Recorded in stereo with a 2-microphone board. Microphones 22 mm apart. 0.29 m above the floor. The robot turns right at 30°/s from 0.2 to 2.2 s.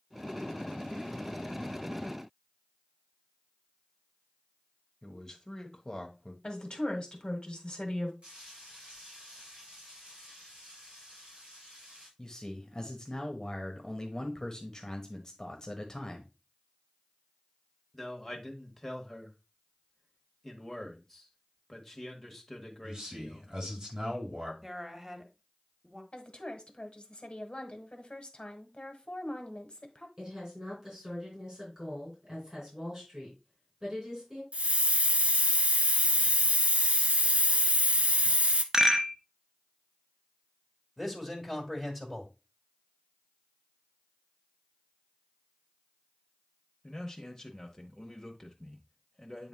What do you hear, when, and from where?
5.0 s a man speaking: 20° left (ahead or behind), 1.2 m
6.4 s a woman speaking: 40° left (ahead or behind), 1.9 m
8.2 s frying: 55° right (ahead or behind), 4.5 m
12.2 s a man speaking: 25° left (ahead or behind), 1.0 m
17.9 s a man speaking: 10° left (ahead or behind), 1.0 m
22.8 s a man speaking: 35° right (ahead or behind), 1.9 m
24.6 s a woman speaking: 20° right (ahead or behind), 1.1 m
26.1 s a woman speaking: 50° left (ahead or behind), 1.3 m
30.2 s a woman speaking: 20° right (ahead or behind), 4 m
34.5 s a hiss: 80° right, 0.7 m
38.7 s a rattle: 30° right (ahead or behind), 0.7 m
41.0 s a man speaking: 10° right (ahead or behind), 1.7 m
46.8 s a man speaking: 15° left (ahead or behind), 0.9 m